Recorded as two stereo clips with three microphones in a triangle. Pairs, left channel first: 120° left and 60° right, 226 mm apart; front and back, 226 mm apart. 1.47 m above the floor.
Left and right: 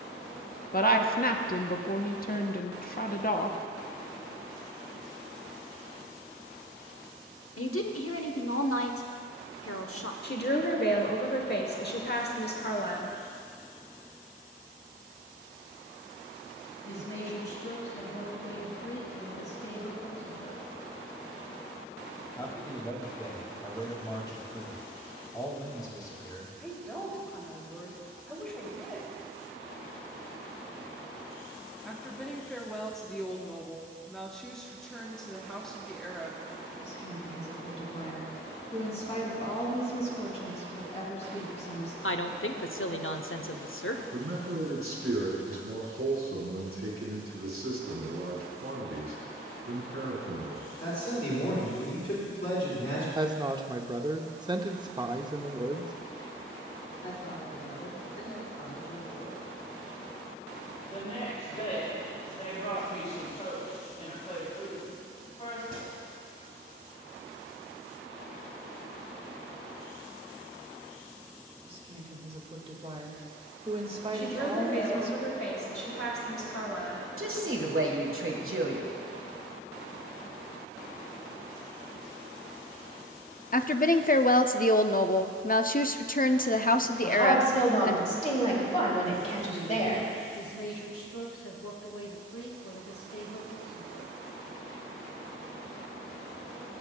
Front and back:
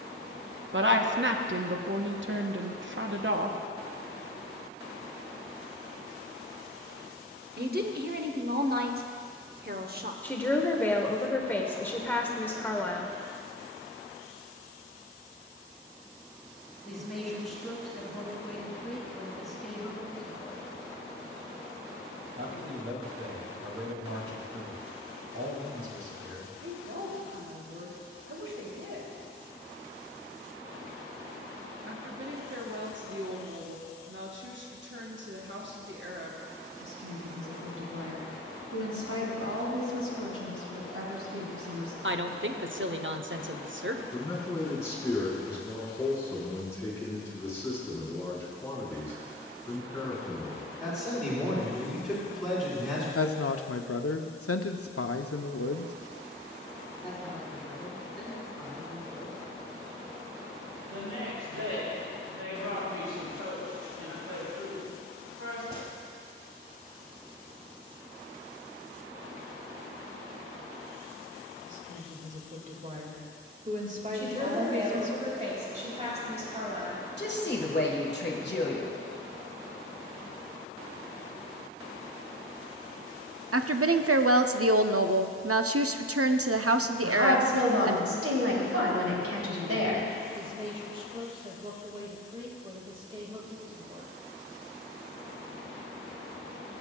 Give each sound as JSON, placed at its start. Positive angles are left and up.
{"t": 0.7, "sound": "a woman speaking", "azimuth_deg": 165, "distance_m": 0.7}
{"t": 7.6, "sound": "a woman speaking", "azimuth_deg": 130, "distance_m": 0.9}
{"t": 10.2, "sound": "a woman speaking", "azimuth_deg": 80, "distance_m": 0.9}
{"t": 16.9, "sound": "a man speaking", "azimuth_deg": 90, "distance_m": 2.5}
{"t": 22.4, "sound": "a man speaking", "azimuth_deg": -165, "distance_m": 2.0}
{"t": 26.6, "sound": "a woman speaking", "azimuth_deg": -155, "distance_m": 2.5}
{"t": 31.9, "sound": "a woman speaking", "azimuth_deg": -150, "distance_m": 0.9}
{"t": 36.8, "sound": "a woman speaking", "azimuth_deg": -175, "distance_m": 3.0}
{"t": 42.0, "sound": "a woman speaking", "azimuth_deg": 145, "distance_m": 0.7}
{"t": 44.1, "sound": "a man speaking", "azimuth_deg": -75, "distance_m": 4.0}
{"t": 50.8, "sound": "a man speaking", "azimuth_deg": 90, "distance_m": 4.0}
{"t": 53.1, "sound": "a woman speaking", "azimuth_deg": 10, "distance_m": 0.6}
{"t": 57.0, "sound": "a woman speaking", "azimuth_deg": 90, "distance_m": 4.0}
{"t": 60.9, "sound": "a woman speaking", "azimuth_deg": 180, "distance_m": 3.0}
{"t": 65.7, "sound": "a gunshot", "azimuth_deg": -65, "distance_m": 2.0}
{"t": 71.7, "sound": "a woman speaking", "azimuth_deg": -125, "distance_m": 1.7}
{"t": 74.1, "sound": "a woman speaking", "azimuth_deg": 120, "distance_m": 3.5}
{"t": 77.2, "sound": "a woman speaking", "azimuth_deg": -40, "distance_m": 1.4}
{"t": 83.5, "sound": "a woman speaking", "azimuth_deg": 175, "distance_m": 0.5}
{"t": 87.0, "sound": "a woman speaking", "azimuth_deg": 180, "distance_m": 2.5}
{"t": 90.3, "sound": "a man speaking", "azimuth_deg": 110, "distance_m": 1.6}